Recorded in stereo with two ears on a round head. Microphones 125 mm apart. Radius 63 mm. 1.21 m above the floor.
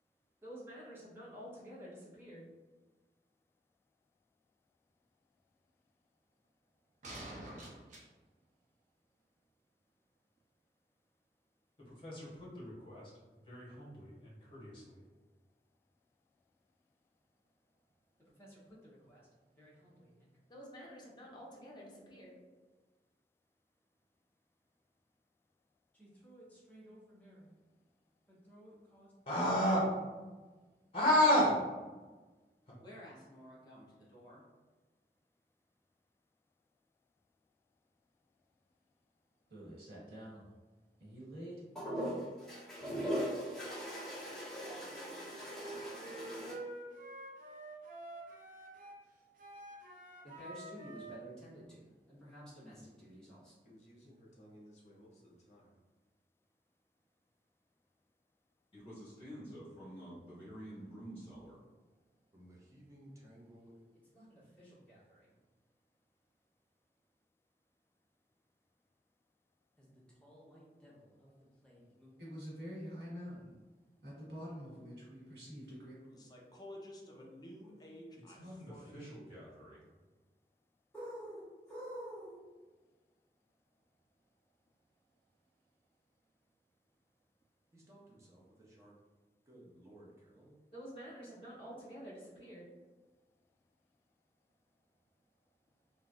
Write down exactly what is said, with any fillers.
those matters have not altogether disappeared. The professor put the request very humbly and courteously. The professor put the request very humbly and those matters have not altogether disappeared. She threw it straight over there, but though it caused... Ah! Ah! Where asked Nora going to the door? So they sat down, and he laid... The pair's duty was better attended to, and perhaps domestic duties also. He was using her tongue in this way most of the time. It was a stanza from the Bavarian broom seller. From the heaving tangle... It's not an official gathering. As the tall white devil of the plague moved... It was a very high mountain, at the bottom of which we perceived a great... The psychologist of a new age... It's I not an official gathering. He stopped himself with a sharp, "Good Lord, Carol. Those matters have not altogether disappeared.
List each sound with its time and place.
0.4 s a woman speaking: 15° right (ahead or behind), 1.0 m
7.0 s a gunshot: 55° right (ahead or behind), 0.7 m
11.8 s a man speaking: 40° left (ahead or behind), 1.2 m
18.2 s a man speaking: 15° left (ahead or behind), 1.0 m
20.5 s a woman speaking: 30° left (ahead or behind), 0.6 m
25.9 s a woman speaking: 10° left (ahead or behind), 0.9 m
29.3 s a scream: 40° left (ahead or behind), 0.7 m
32.8 s a woman speaking: 30° left (ahead or behind), 1.0 m
39.5 s a man speaking: 80° right, 1.4 m
41.8 s a toilet flushing: 5° left (ahead or behind), 0.9 m
45.5 s a flute: 60° right (ahead or behind), 0.5 m
50.2 s a man speaking: 5° left (ahead or behind), 1.5 m
53.6 s a man speaking: 50° left (ahead or behind), 0.8 m
58.7 s a man speaking: 40° left (ahead or behind), 1.7 m
62.3 s a man speaking: 20° right (ahead or behind), 0.7 m
63.9 s a man speaking: 10° left (ahead or behind), 1.7 m
69.8 s a man speaking: 5° left (ahead or behind), 0.6 m
72.2 s a man speaking: 85° right, 1.3 m
76.0 s a man speaking: 30° left (ahead or behind), 0.5 m
78.2 s a man speaking: 50° left (ahead or behind), 1.8 m
80.9 s a bird: 10° left (ahead or behind), 1.4 m
87.7 s a man speaking: 20° right (ahead or behind), 0.6 m
90.7 s a woman speaking: 40° left (ahead or behind), 1.7 m